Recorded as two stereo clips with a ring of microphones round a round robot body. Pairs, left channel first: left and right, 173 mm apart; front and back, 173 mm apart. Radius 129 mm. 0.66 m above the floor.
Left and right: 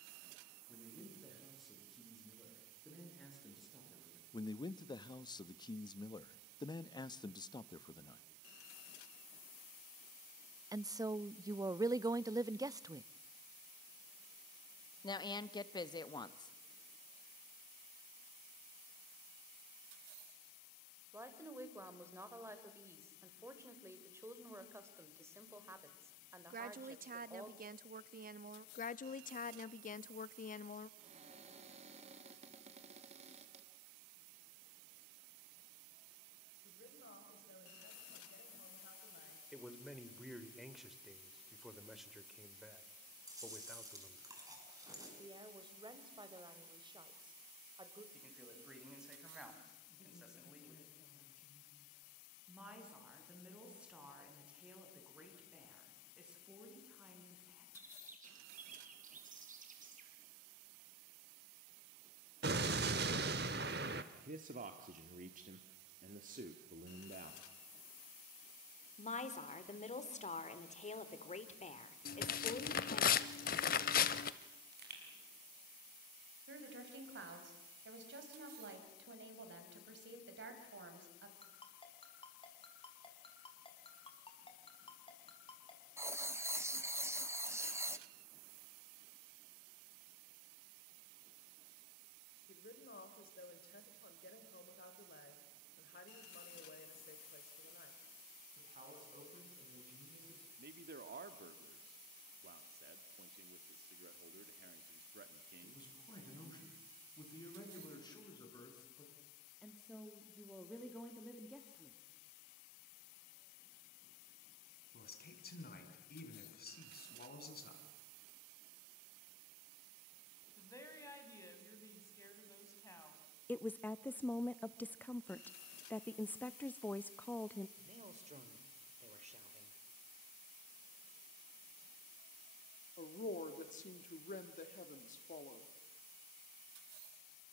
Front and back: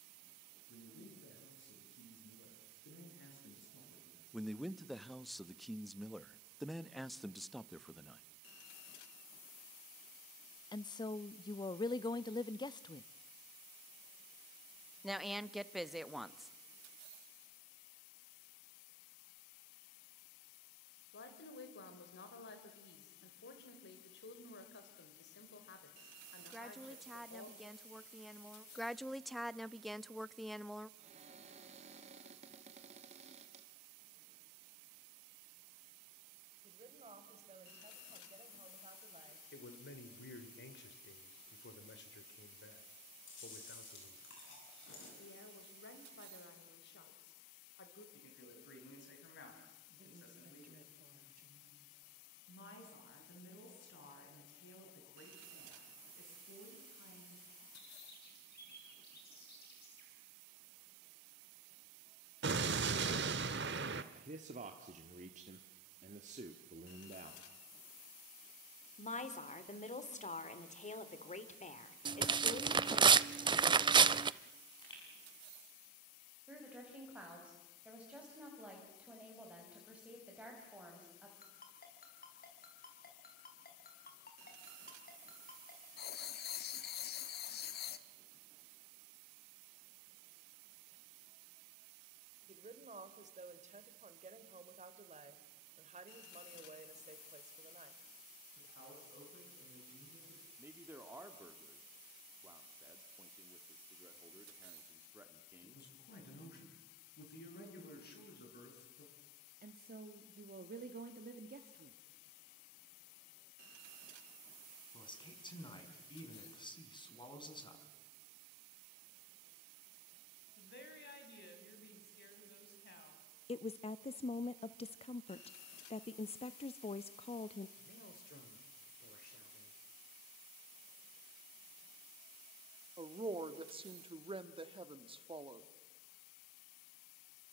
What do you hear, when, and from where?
0.7 s a man speaking: straight ahead, 9 m
4.3 s a man speaking: 90° left, 0.7 m
10.7 s a woman speaking: 40° right, 0.5 m
15.0 s a woman speaking: 95° left, 0.9 m
21.1 s a woman speaking: 15° right, 3.5 m
26.5 s a woman speaking: 90° right, 0.7 m
28.8 s a woman speaking: 90° left, 0.7 m
31.0 s a cupboard door: 135° right, 1.7 m
36.6 s a woman speaking: 130° left, 4.5 m
39.5 s a man speaking: straight ahead, 2.5 m
43.3 s chewing: 20° right, 7.5 m
45.2 s a woman speaking: 25° right, 3.5 m
48.1 s a man speaking: 5° right, 5.5 m
49.9 s a woman speaking: 140° left, 4.5 m
52.5 s a woman speaking: 5° right, 7 m
57.8 s a bird: 50° right, 4.5 m
62.4 s an explosion: 140° right, 0.8 m
64.1 s a man speaking: 130° right, 1.2 m
69.0 s a woman speaking: 45° left, 2.5 m
72.0 s tearing paper: 125° left, 0.5 m
74.4 s a pop: 70° right, 6.5 m
76.5 s a woman speaking: 95° right, 4.5 m
81.4 s a ringtone: 30° left, 5 m
86.0 s writing: 15° right, 1.0 m
92.5 s a woman speaking: 135° left, 2.5 m
98.6 s a man speaking: 50° right, 7.5 m
100.6 s a man speaking: 100° right, 1.3 m
105.6 s a man speaking: 25° left, 7.5 m
109.6 s a woman speaking: straight behind, 1.5 m
114.9 s a man speaking: 65° left, 5 m
120.6 s a woman speaking: 20° left, 5 m
123.5 s a woman speaking: 15° left, 0.6 m
127.8 s a man speaking: 45° right, 3 m
133.0 s a woman speaking: 125° left, 1.8 m